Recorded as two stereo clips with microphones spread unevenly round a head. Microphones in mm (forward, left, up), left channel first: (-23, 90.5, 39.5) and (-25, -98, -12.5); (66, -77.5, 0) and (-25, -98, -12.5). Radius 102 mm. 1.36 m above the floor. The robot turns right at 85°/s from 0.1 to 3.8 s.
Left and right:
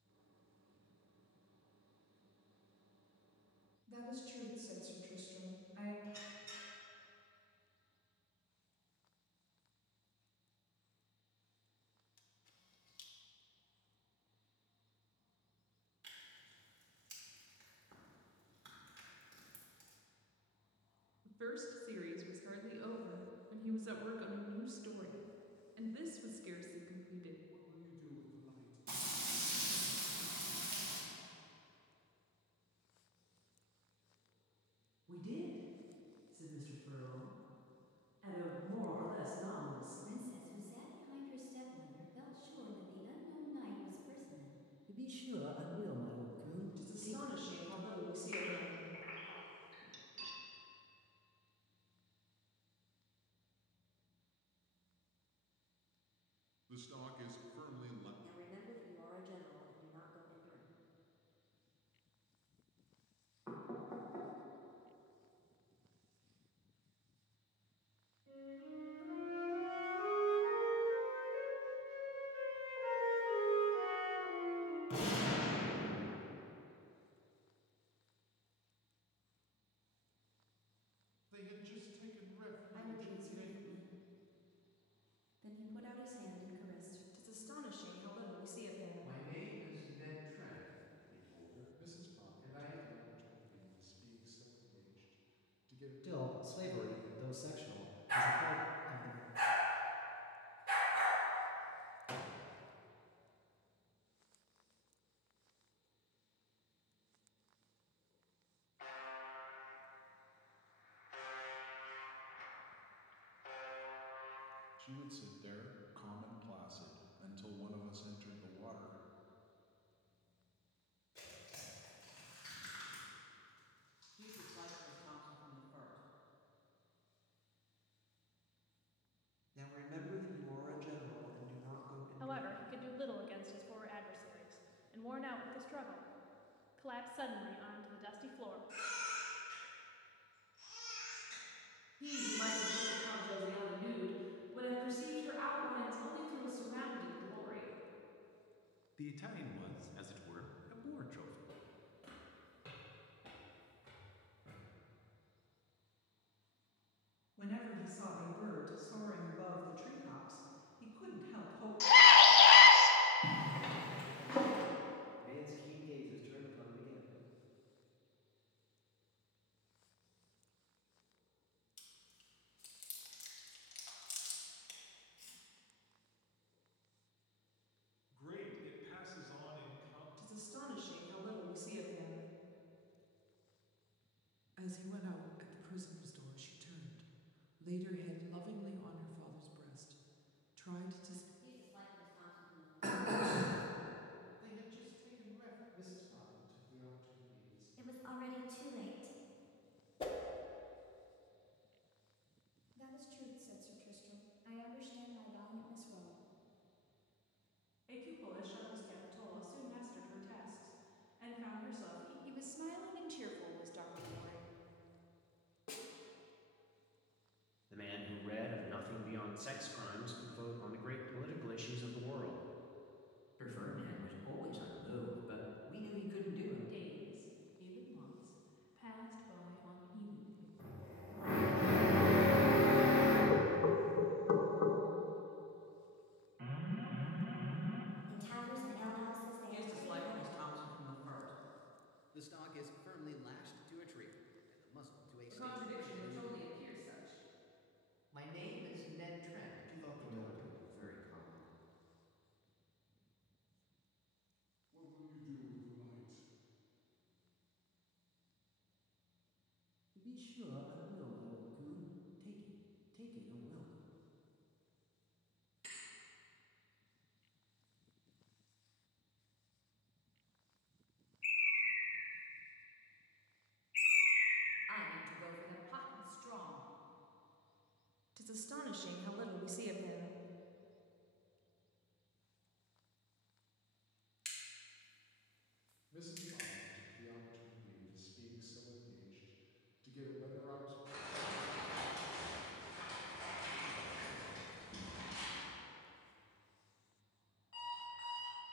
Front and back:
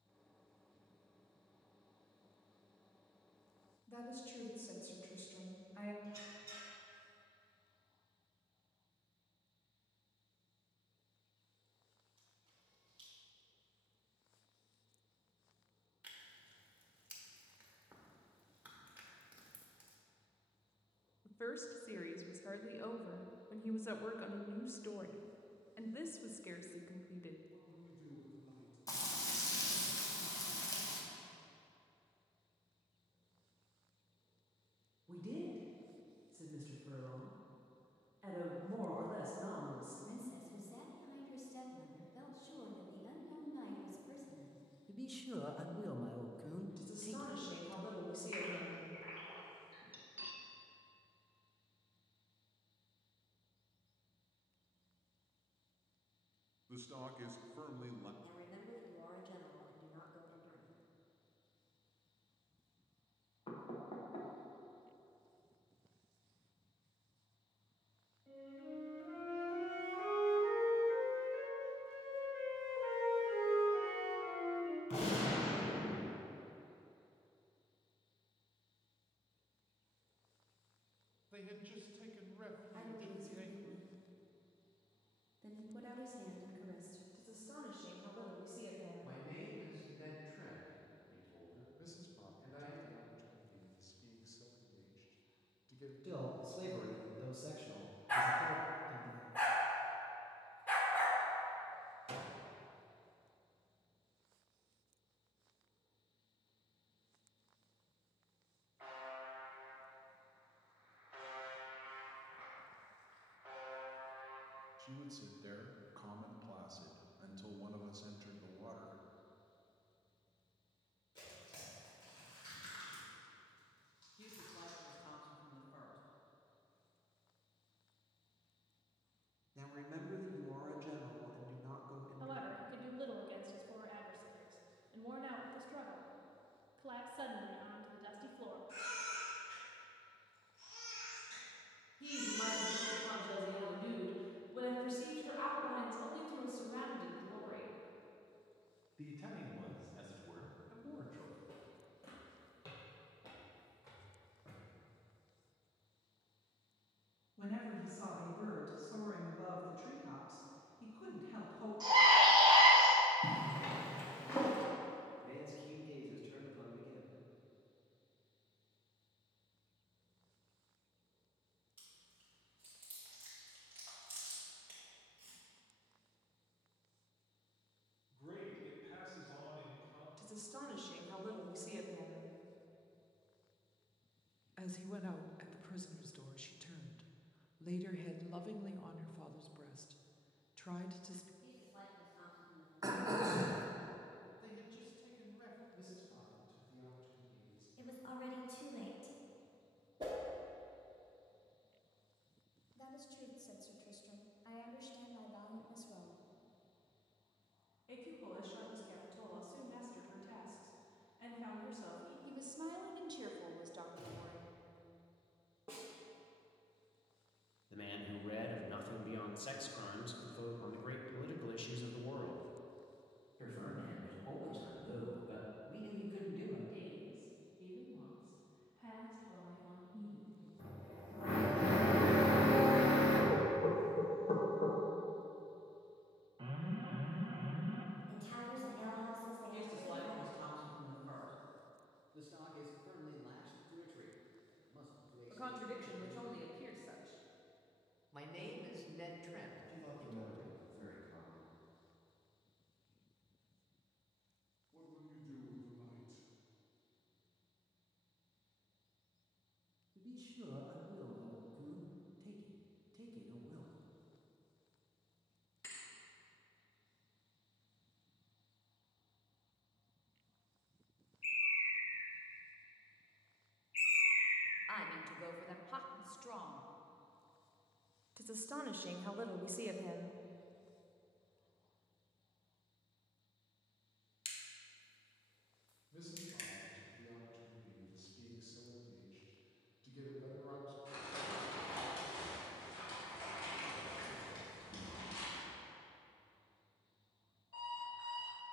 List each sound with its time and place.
3.9 s a woman speaking: 60° right, 1.3 m
6.0 s a squeak: 170° left, 1.4 m
12.2 s a camera shutter: 130° left, 0.6 m
16.0 s tearing paper: 95° right, 1.2 m
21.2 s a woman speaking: 55° right, 0.6 m
27.5 s a man speaking: 10° left, 1.4 m
28.9 s frying: 40° right, 1.0 m
35.1 s a woman speaking: 100° right, 1.0 m
40.0 s a woman speaking: 45° right, 1.4 m
44.9 s a man speaking: 85° right, 0.6 m
46.8 s a woman speaking: 20° right, 1.4 m
48.3 s a gasp: 25° left, 1.8 m
49.9 s cutlery clinking: 105° right, 0.5 m
56.7 s a man speaking: 105° right, 0.6 m
58.2 s a woman speaking: 20° right, 1.0 m
63.5 s knocking: 15° right, 0.8 m
68.3 s a flute: 60° right, 1.9 m
74.9 s a gunshot: 25° left, 0.8 m
81.3 s a man speaking: 90° right, 0.8 m
82.7 s a woman speaking: 100° right, 0.7 m
87.1 s a woman speaking: 85° left, 1.0 m
89.0 s a man speaking: 30° right, 1.3 m
91.8 s a man speaking: 45° right, 0.9 m
96.0 s a man speaking: 115° left, 0.7 m
98.1 s a dog barking: 45° right, 1.3 m
102.1 s a gunshot: 175° right, 0.6 m
108.8 s a buzzer: 110° left, 0.7 m
114.8 s a man speaking: 135° right, 0.6 m
121.2 s tearing paper: 30° left, 1.6 m
124.2 s a woman speaking: 20° right, 1.3 m
129.6 s a woman speaking: 110° right, 0.8 m
132.2 s a woman speaking: 165° right, 0.6 m
138.7 s a baby crying: 25° left, 1.9 m
142.0 s a woman speaking: 10° right, 1.9 m
149.0 s a man speaking: 100° left, 0.6 m
151.5 s footsteps: 55° left, 1.8 m; by 154.6 s 35° right, 3.5 m
157.4 s a woman speaking: 35° left, 1.2 m
161.8 s a scream: 130° left, 0.5 m
163.2 s a zipper: 30° left, 0.9 m
165.2 s a man speaking: 10° left, 2.0 m
171.8 s chewing: 115° left, 1.0 m
178.1 s a man speaking: 65° left, 1.1 m
180.2 s a woman speaking: 80° right, 1.2 m
184.6 s a woman speaking: 70° right, 0.6 m
191.4 s a woman speaking: 5° left, 1.4 m
192.8 s throat clearing: 125° right, 0.7 m
194.4 s a man speaking: 25° right, 1.6 m
195.7 s a man speaking: 20° right, 1.8 m
197.8 s a woman speaking: 5° left, 1.0 m
200.0 s a whoosh: 135° left, 0.6 m
202.8 s a woman speaking: 40° right, 0.9 m
207.9 s a woman speaking: 5° right, 1.6 m
212.2 s a woman speaking: 130° right, 0.7 m
213.9 s a gunshot: 75° left, 1.3 m
215.7 s a snare drum: 115° left, 0.7 m
217.7 s a man speaking: 10° right, 0.7 m
223.4 s a man speaking: 60° left, 1.2 m
226.7 s a woman speaking: 90° left, 1.1 m
230.6 s a drill: 15° left, 1.3 m
233.3 s knocking: 55° left, 0.5 m
236.4 s an alarm: 135° right, 0.6 m
238.1 s a woman speaking: 60° left, 1.8 m
239.5 s a woman speaking: 65° left, 1.1 m
242.1 s a man speaking: 125° left, 0.5 m
245.3 s a woman speaking: 80° right, 0.7 m
248.1 s a man speaking: 80° right, 1.2 m
249.7 s a man speaking: 40° left, 1.2 m
254.7 s a man speaking: 40° right, 1.8 m
259.9 s a man speaking: 140° right, 0.7 m
265.6 s a thud: 20° right, 0.9 m
271.2 s a bird: 35° left, 1.0 m
274.7 s a woman speaking: 75° right, 0.9 m
278.2 s a woman speaking: 100° right, 0.5 m
284.2 s a crack: 5° right, 0.8 m
285.9 s a man speaking: 20° left, 1.5 m
290.9 s crumpling: 10° right, 1.8 m
297.5 s an alarm clock: 60° left, 1.6 m